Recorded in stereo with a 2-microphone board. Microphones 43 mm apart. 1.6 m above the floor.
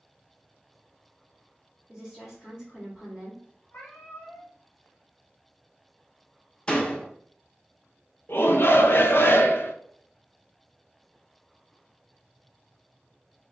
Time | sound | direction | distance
1.9 | a woman speaking | 15° left (ahead or behind) | 1.2 m
3.7 | a cat meowing | 55° left (ahead or behind) | 2 m
6.7 | a door slam | 15° left (ahead or behind) | 0.7 m
8.3 | a shout | 60° left (ahead or behind) | 0.6 m